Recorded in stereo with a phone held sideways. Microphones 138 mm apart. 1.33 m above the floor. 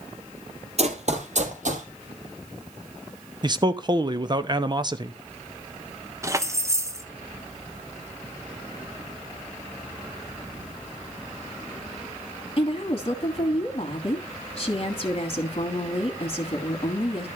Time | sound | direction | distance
0.8 | running footsteps | 55° right (ahead or behind) | 2 m
3.4 | a man speaking | 35° right (ahead or behind) | 0.8 m
6.2 | keys jangling | 20° right (ahead or behind) | 0.9 m
12.6 | a woman speaking | 45° left (ahead or behind) | 2.5 m